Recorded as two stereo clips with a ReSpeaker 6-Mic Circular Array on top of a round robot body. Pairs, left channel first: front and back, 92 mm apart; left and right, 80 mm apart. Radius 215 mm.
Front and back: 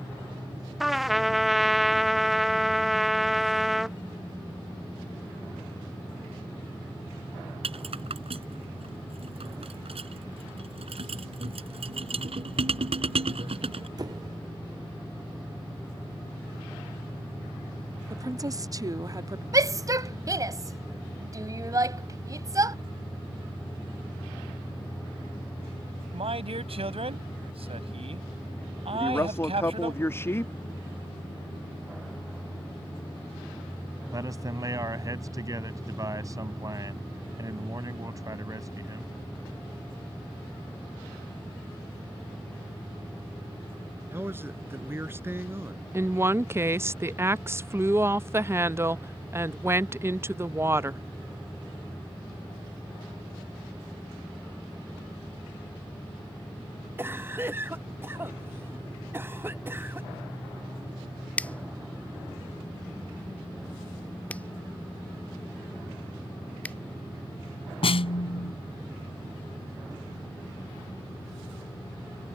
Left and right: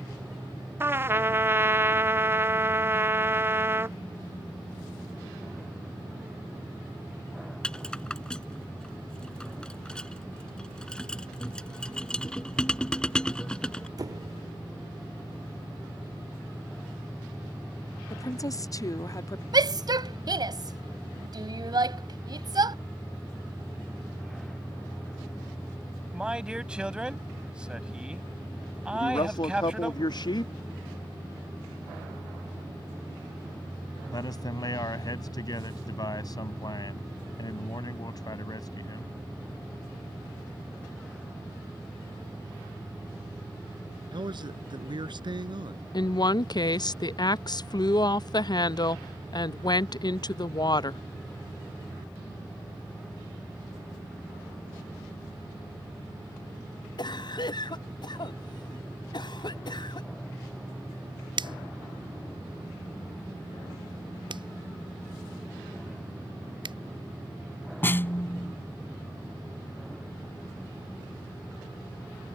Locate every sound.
0.8 s a trumpet: 95° right
7.6 s a rattle: 170° left
14.0 s a squeak: 130° right
18.1 s a woman speaking: 130° left
19.5 s a shout: 125° right
26.1 s a man speaking: 170° right
28.9 s a man speaking: 65° left
34.1 s a man speaking: 130° left
44.1 s a man speaking: 115° right
45.9 s a woman speaking: 120° left
57.0 s a cough: 115° left
61.4 s a finger snap: 75° right
67.8 s a snare drum: 25° left